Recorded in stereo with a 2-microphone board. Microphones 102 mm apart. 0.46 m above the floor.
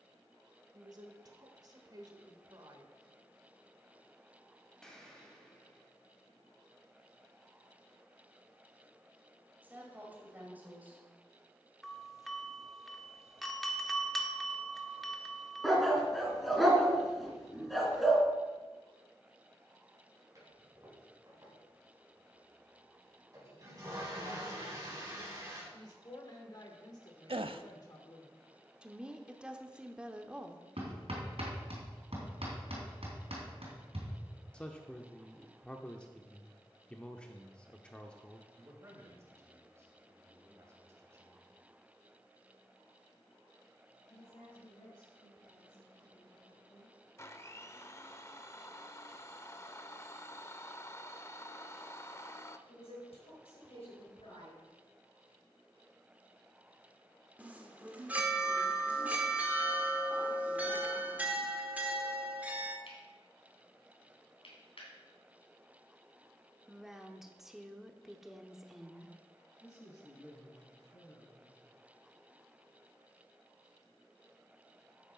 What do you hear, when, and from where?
0.7 s a woman speaking: 45° right (ahead or behind), 1.5 m
4.8 s an explosion: 5° left (ahead or behind), 2.0 m
9.6 s a woman speaking: 20° right (ahead or behind), 2.5 m
11.8 s a doorbell: centre (ahead or behind), 1.1 m
15.6 s a dog barking: centre (ahead or behind), 2.0 m
20.4 s a toilet flushing: 35° right (ahead or behind), 4 m
25.7 s a woman speaking: 40° left (ahead or behind), 1.2 m
27.3 s a gasp: 65° right (ahead or behind), 0.5 m
28.8 s a woman speaking: 10° right (ahead or behind), 0.8 m
30.8 s hammering: 75° right (ahead or behind), 3.5 m
34.5 s a man speaking: 10° left (ahead or behind), 0.7 m
38.5 s a man speaking: 30° right (ahead or behind), 2.5 m
44.1 s a woman speaking: 55° left (ahead or behind), 2.5 m
47.2 s a blender: 30° left (ahead or behind), 0.6 m
52.7 s a woman speaking: 75° left (ahead or behind), 5 m
57.4 s a chime: 15° right (ahead or behind), 1.4 m
62.9 s cutlery clinking: 65° left (ahead or behind), 2.5 m
66.7 s a woman speaking: 5° right (ahead or behind), 0.8 m
69.6 s a man speaking: 30° left (ahead or behind), 5 m